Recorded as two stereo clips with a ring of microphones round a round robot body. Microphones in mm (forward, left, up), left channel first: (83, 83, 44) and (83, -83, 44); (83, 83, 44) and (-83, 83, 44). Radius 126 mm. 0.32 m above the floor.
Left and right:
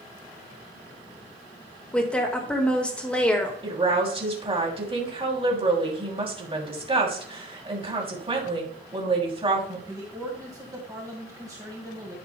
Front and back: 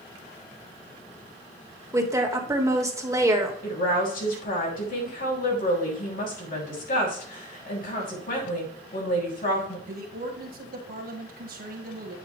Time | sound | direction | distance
1.9 | a woman speaking | 160° left | 1.3 m
3.6 | a woman speaking | 35° right | 2.5 m
9.9 | a man speaking | 160° right | 1.7 m